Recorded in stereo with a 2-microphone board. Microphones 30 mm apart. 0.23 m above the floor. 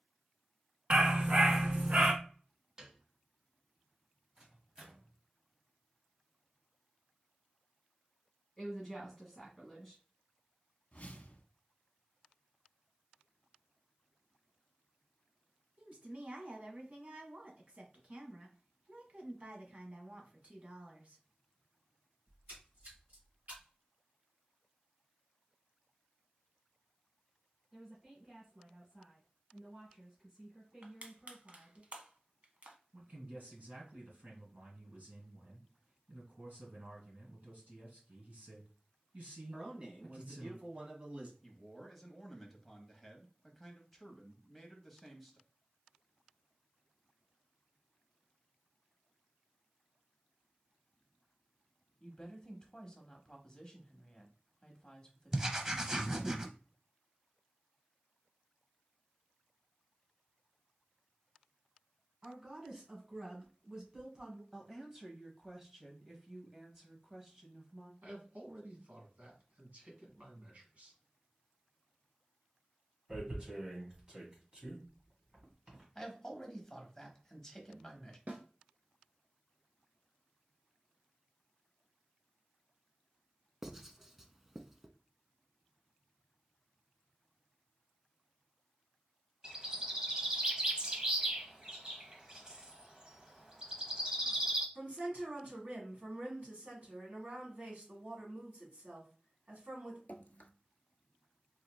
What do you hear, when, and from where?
0.9 s a dog barking: 45° right (ahead or behind), 1.0 m
2.8 s a piano: 20° right (ahead or behind), 0.9 m
4.4 s a microwave: 25° right (ahead or behind), 1.4 m
8.6 s a woman speaking: centre (ahead or behind), 1.6 m
10.9 s a whoosh: 55° left (ahead or behind), 0.6 m
15.8 s a woman speaking: 45° right (ahead or behind), 1.4 m
22.3 s a splash: 65° right (ahead or behind), 2.5 m
27.7 s a woman speaking: 25° right (ahead or behind), 2 m
30.8 s crushing: 45° right (ahead or behind), 0.8 m
32.9 s a man speaking: 55° right (ahead or behind), 2.5 m
39.5 s a man speaking: 40° right (ahead or behind), 1.3 m
41.4 s a man speaking: centre (ahead or behind), 1.0 m
52.0 s a woman speaking: 25° left (ahead or behind), 1.0 m
55.3 s writing: 20° right (ahead or behind), 0.6 m
62.2 s a woman speaking: 25° right (ahead or behind), 2 m
64.5 s a woman speaking: 15° right (ahead or behind), 1.0 m
68.0 s a man speaking: 50° right (ahead or behind), 1.9 m
73.1 s tearing paper: 35° right (ahead or behind), 2 m
76.0 s a man speaking: 15° left (ahead or behind), 1.0 m
78.3 s a snare drum: 60° right (ahead or behind), 1.0 m
83.6 s writing: 15° right (ahead or behind), 0.5 m
89.4 s a bird: 30° right (ahead or behind), 1.0 m
94.8 s a woman speaking: 50° right (ahead or behind), 2.0 m
100.1 s dripping: 75° left (ahead or behind), 0.5 m